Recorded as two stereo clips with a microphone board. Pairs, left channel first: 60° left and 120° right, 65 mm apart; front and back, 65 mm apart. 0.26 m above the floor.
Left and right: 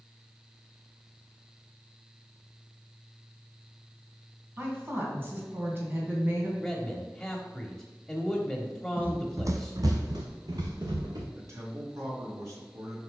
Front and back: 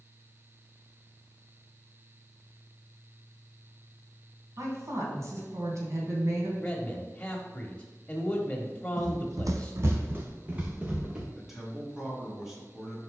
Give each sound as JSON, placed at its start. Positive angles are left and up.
{"t": 4.6, "sound": "a woman speaking", "azimuth_deg": -165, "distance_m": 2.0}
{"t": 6.6, "sound": "a man speaking", "azimuth_deg": -10, "distance_m": 0.9}
{"t": 9.0, "sound": "running footsteps", "azimuth_deg": 175, "distance_m": 0.6}
{"t": 11.3, "sound": "a man speaking", "azimuth_deg": -100, "distance_m": 2.5}